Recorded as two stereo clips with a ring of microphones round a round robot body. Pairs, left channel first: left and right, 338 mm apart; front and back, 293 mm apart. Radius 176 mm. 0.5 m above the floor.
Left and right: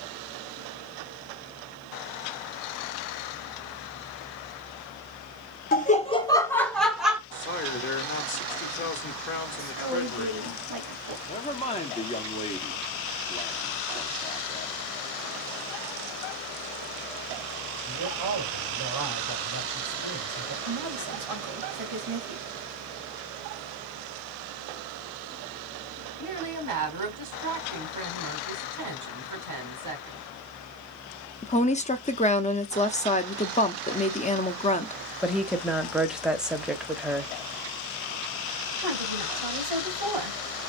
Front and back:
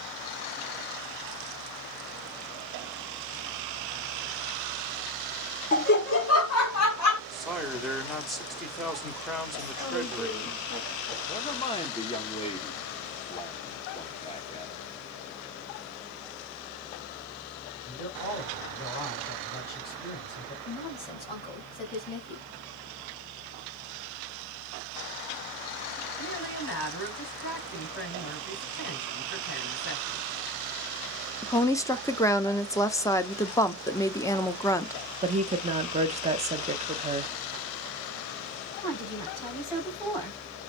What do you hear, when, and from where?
5.7 s laughter: 45° left, 0.7 m; by 7.2 s 5° right, 1.3 m
7.3 s a man speaking: 90° left, 1.4 m
9.6 s a woman speaking: 55° right, 2.5 m
11.3 s a man speaking: 45° left, 1.1 m
17.8 s a man speaking: 60° right, 2.5 m
20.6 s a woman speaking: 70° right, 3 m
26.2 s a woman speaking: 55° right, 3 m
31.4 s a woman speaking: 60° left, 0.7 m
35.2 s a woman speaking: 175° right, 0.9 m
38.8 s a woman speaking: 80° right, 3 m